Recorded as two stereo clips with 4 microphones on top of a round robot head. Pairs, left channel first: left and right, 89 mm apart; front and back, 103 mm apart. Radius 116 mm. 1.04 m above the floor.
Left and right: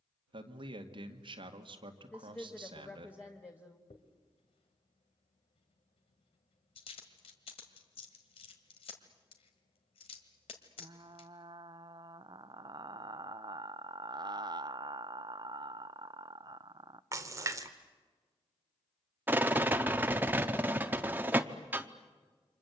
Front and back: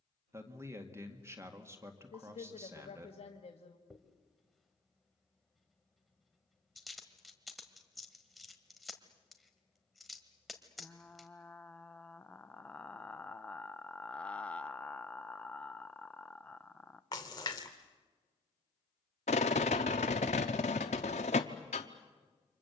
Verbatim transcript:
Suddenly a dim shadow swept This across the visit of the sand that representatives of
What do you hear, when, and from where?
0.3 s a man speaking: 115° right, 2 m
2.1 s a woman speaking: 20° left, 1.7 m
3.9 s a dropped coin: 90° left, 1.6 m
10.8 s frying: 75° right, 0.7 m
17.1 s a splash: 60° right, 0.8 m
19.3 s a rattle: 25° right, 0.7 m